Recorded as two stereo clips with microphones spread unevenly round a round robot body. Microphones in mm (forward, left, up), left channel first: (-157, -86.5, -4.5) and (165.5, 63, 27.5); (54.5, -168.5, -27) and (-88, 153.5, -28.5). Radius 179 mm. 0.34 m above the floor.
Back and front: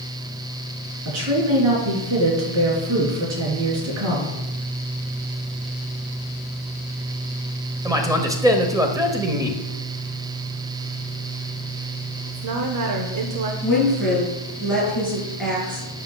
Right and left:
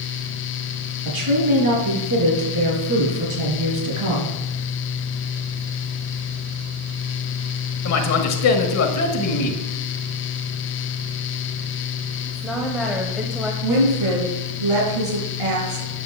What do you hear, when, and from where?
1.1 s a woman speaking: 75° left, 5 m
7.8 s a man speaking: 60° right, 1.4 m
12.3 s a woman speaking: 25° left, 1.0 m
13.6 s a woman speaking: 115° left, 6.5 m